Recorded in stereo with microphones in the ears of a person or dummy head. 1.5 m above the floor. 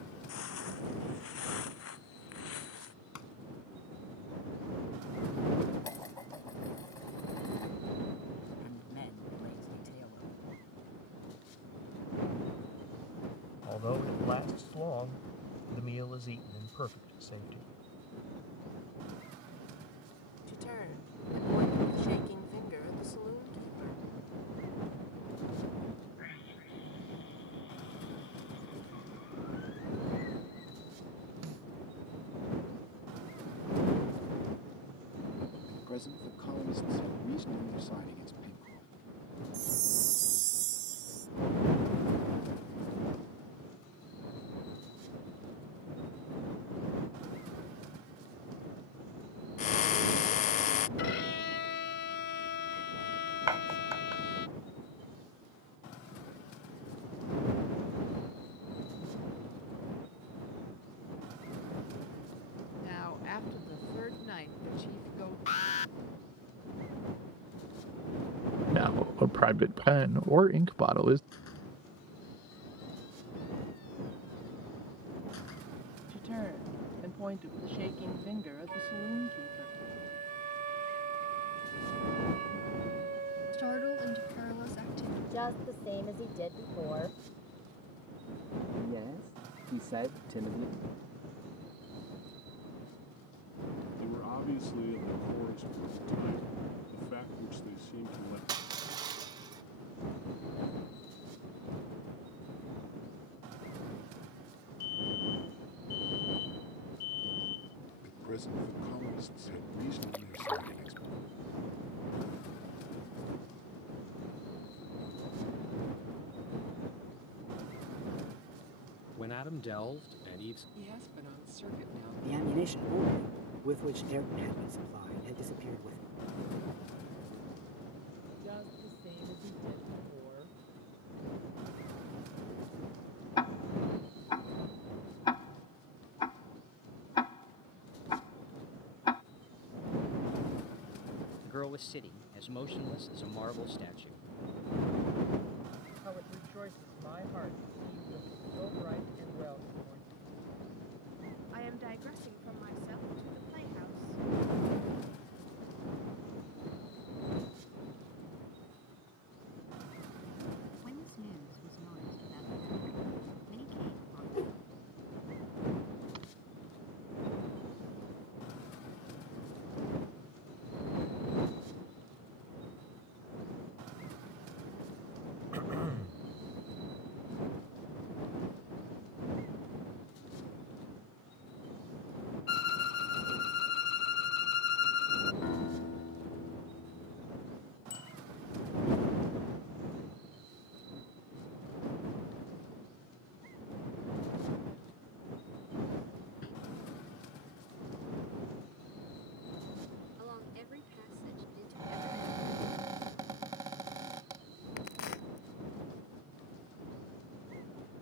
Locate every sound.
0.3 s footsteps: 75° left (ahead or behind)
3.1 s a pop: 80° left
5.8 s dishes clattering: 15° left (ahead or behind)
8.6 s a man speaking: 60° left (ahead or behind)
13.7 s a man speaking: 20° left (ahead or behind)
20.5 s a woman speaking: 70° left (ahead or behind)
26.2 s a scream: 60° left (ahead or behind)
31.4 s a snare drum: 80° right
35.7 s a man speaking: 30° left (ahead or behind)
39.5 s a chime: 60° right (ahead or behind)
49.6 s a drill: 35° left (ahead or behind)
51.0 s a violin: 55° left (ahead or behind)
53.5 s a clap: 15° right (ahead or behind)
62.8 s a woman speaking: 45° left (ahead or behind)
65.5 s an alarm: 35° left (ahead or behind)
68.7 s a man speaking: 25° right (ahead or behind)
71.3 s a door slam: 85° left
76.1 s a woman speaking: 10° right (ahead or behind)
78.7 s a flute: 40° right (ahead or behind)
83.5 s a woman speaking: 55° left (ahead or behind)
85.3 s a woman speaking: 10° left (ahead or behind)
88.8 s a man speaking: 25° right (ahead or behind)
94.0 s a man speaking: 80° left
98.5 s crushing: 20° right (ahead or behind)
104.8 s a fire alarm: 55° left (ahead or behind)
108.0 s a man speaking: 55° left (ahead or behind)
110.0 s a splash: 10° left (ahead or behind)
119.2 s a man speaking: 25° left (ahead or behind)
120.8 s a woman speaking: 35° right (ahead or behind)
122.2 s a man speaking: 40° right (ahead or behind)
128.4 s a woman speaking: 45° right (ahead or behind)
133.4 s ticking: 25° left (ahead or behind)
141.4 s a man speaking: 25° left (ahead or behind)
146.0 s a woman speaking: 10° right (ahead or behind)
151.5 s a woman speaking: 60° right (ahead or behind)
160.8 s a woman speaking: 10° left (ahead or behind)
164.3 s a whoosh: 35° left (ahead or behind)
166.2 s snoring: 30° right (ahead or behind)
175.5 s throat clearing: 15° right (ahead or behind)
182.5 s a violin: 55° left (ahead or behind)
185.4 s a guitar: 65° left (ahead or behind)
187.9 s a bicycle bell: 75° left (ahead or behind)
196.4 s a whoosh: 50° left (ahead or behind)
200.2 s a woman speaking: 55° right (ahead or behind)
201.8 s a cupboard door: 20° right (ahead or behind)
204.8 s a crack: 50° left (ahead or behind)